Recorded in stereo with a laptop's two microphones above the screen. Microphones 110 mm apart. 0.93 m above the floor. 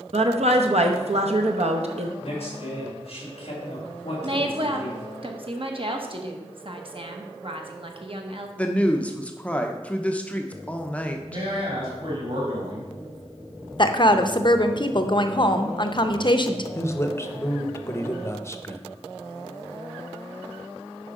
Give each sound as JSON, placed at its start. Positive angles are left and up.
{"t": 0.1, "sound": "a woman speaking", "side_deg": -65, "distance_m": 0.8}
{"t": 2.2, "sound": "a man speaking", "side_deg": 55, "distance_m": 3.0}
{"t": 4.2, "sound": "a woman speaking", "side_deg": -50, "distance_m": 1.0}
{"t": 8.6, "sound": "a woman speaking", "side_deg": 10, "distance_m": 0.8}
{"t": 11.3, "sound": "a man speaking", "side_deg": -55, "distance_m": 3.5}
{"t": 13.8, "sound": "a woman speaking", "side_deg": 45, "distance_m": 0.6}
{"t": 16.8, "sound": "a man speaking", "side_deg": 25, "distance_m": 0.7}